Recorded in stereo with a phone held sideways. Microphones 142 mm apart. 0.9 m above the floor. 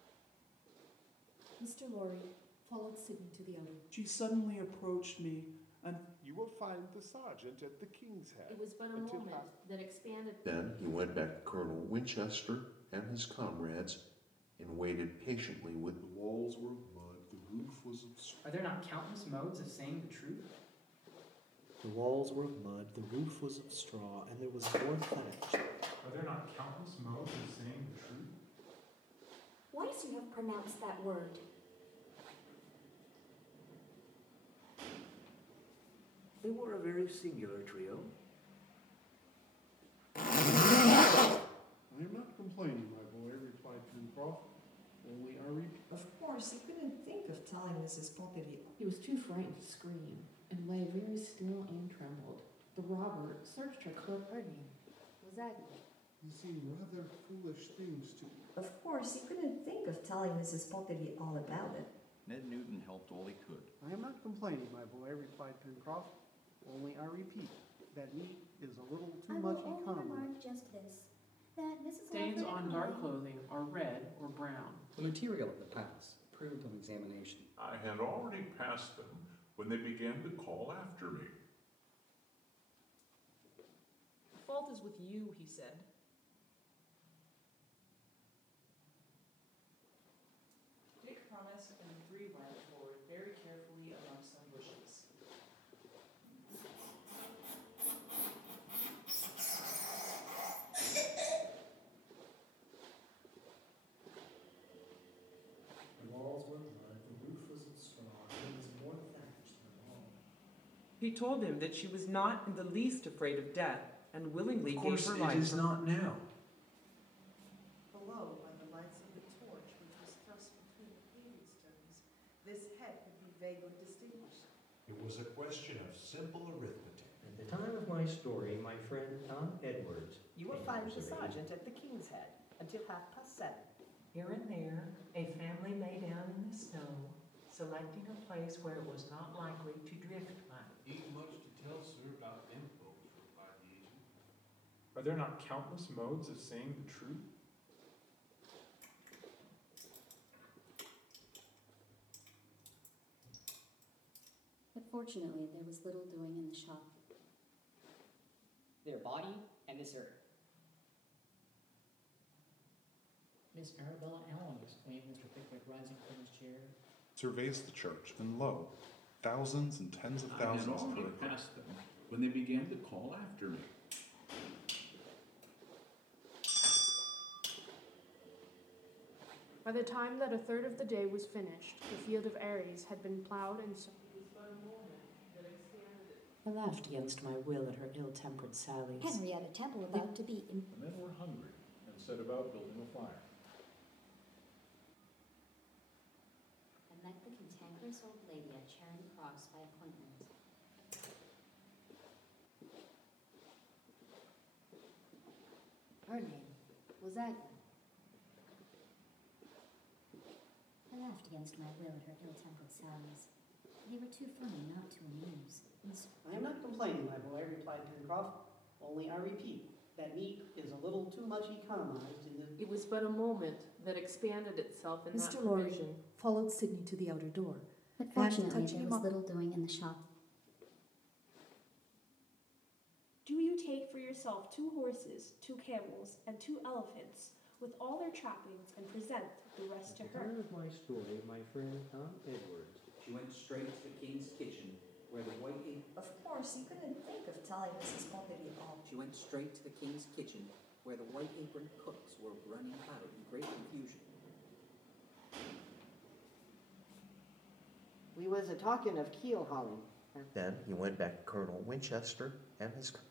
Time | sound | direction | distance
1.6 | a woman speaking | 55° right (ahead or behind) | 1.4 m
3.9 | a woman speaking | 55° left (ahead or behind) | 1.0 m
6.2 | a man speaking | 55° right (ahead or behind) | 0.5 m
8.5 | a woman speaking | 60° right (ahead or behind) | 1.9 m
10.4 | a man speaking | 40° right (ahead or behind) | 0.9 m
16.0 | a man speaking | 50° left (ahead or behind) | 1.2 m
18.4 | a man speaking | centre (ahead or behind) | 4 m
21.8 | a man speaking | 50° right (ahead or behind) | 0.6 m
24.6 | running footsteps | 30° right (ahead or behind) | 3.5 m
26.0 | a man speaking | 20° right (ahead or behind) | 3 m
29.7 | a woman speaking | 25° right (ahead or behind) | 3 m
36.4 | a man speaking | 15° left (ahead or behind) | 0.9 m
40.1 | a zipper | 80° left | 0.6 m
41.9 | a man speaking | 65° left (ahead or behind) | 1.4 m
45.9 | a woman speaking | 85° right | 2.5 m
48.8 | a woman speaking | 60° right (ahead or behind) | 1.7 m
54.3 | a woman speaking | 15° left (ahead or behind) | 1.4 m
56.2 | a man speaking | 80° right | 2.5 m
58.6 | a woman speaking | 65° left (ahead or behind) | 1.1 m
62.3 | a man speaking | 10° left (ahead or behind) | 0.7 m
63.8 | a man speaking | 25° right (ahead or behind) | 0.5 m
69.3 | a woman speaking | 10° right (ahead or behind) | 2.5 m
72.1 | a woman speaking | 15° left (ahead or behind) | 1.6 m
75.0 | a man speaking | 45° right (ahead or behind) | 0.9 m
77.6 | a man speaking | 25° right (ahead or behind) | 1.7 m
84.3 | a woman speaking | 35° left (ahead or behind) | 0.7 m
91.0 | a woman speaking | 30° right (ahead or behind) | 4.5 m
96.2 | a squeak | 55° right (ahead or behind) | 3.5 m
100.7 | a baby crying | 5° right (ahead or behind) | 4.5 m
106.0 | a man speaking | 60° right (ahead or behind) | 4.5 m
111.0 | a woman speaking | 15° left (ahead or behind) | 0.9 m
114.6 | a man speaking | 5° left (ahead or behind) | 1.9 m
117.9 | a woman speaking | 20° right (ahead or behind) | 3.5 m
124.9 | a man speaking | 65° right (ahead or behind) | 3 m
127.2 | a man speaking | 45° left (ahead or behind) | 1.6 m
130.4 | a man speaking | 40° left (ahead or behind) | 1.0 m
134.1 | a woman speaking | 5° right (ahead or behind) | 1.7 m
140.8 | a man speaking | 50° right (ahead or behind) | 4.5 m
144.9 | a man speaking | 5° right (ahead or behind) | 3 m
148.8 | crushing | 65° right (ahead or behind) | 2.5 m
154.8 | a woman speaking | 35° right (ahead or behind) | 1.1 m
158.8 | a man speaking | 45° right (ahead or behind) | 0.8 m
163.5 | a man speaking | 70° right (ahead or behind) | 1.4 m
167.2 | a man speaking | 55° left (ahead or behind) | 0.6 m
170.3 | a man speaking | 65° right (ahead or behind) | 1.7 m
173.9 | a finger snap | 60° right (ahead or behind) | 4.5 m
176.5 | a bell | 20° right (ahead or behind) | 3.5 m
179.7 | a woman speaking | 20° right (ahead or behind) | 0.6 m
184.0 | a woman speaking | 10° left (ahead or behind) | 4.5 m
186.4 | a woman speaking | 55° right (ahead or behind) | 0.8 m
189.0 | a woman speaking | 40° right (ahead or behind) | 0.6 m
190.7 | a man speaking | 55° left (ahead or behind) | 1.2 m
196.9 | a woman speaking | 35° left (ahead or behind) | 2.0 m
200.9 | a finger snap | 60° right (ahead or behind) | 2.5 m
206.1 | a woman speaking | 5° right (ahead or behind) | 1.1 m
210.9 | a woman speaking | 75° right (ahead or behind) | 1.3 m
216.2 | a man speaking | 40° right (ahead or behind) | 2 m
222.6 | a woman speaking | 25° right (ahead or behind) | 1.1 m
225.1 | a woman speaking | 20° right (ahead or behind) | 0.6 m
228.0 | a woman speaking | 30° left (ahead or behind) | 0.8 m
233.3 | a woman speaking | 55° left (ahead or behind) | 0.9 m
239.9 | a man speaking | 40° left (ahead or behind) | 0.8 m
243.0 | a man speaking | 20° left (ahead or behind) | 2 m
246.0 | a woman speaking | 20° right (ahead or behind) | 4 m
248.8 | a man speaking | 30° right (ahead or behind) | 1.3 m
253.4 | a gunshot | 50° right (ahead or behind) | 1.5 m
258.2 | a man speaking | 30° left (ahead or behind) | 1.1 m
260.4 | a man speaking | 20° right (ahead or behind) | 0.5 m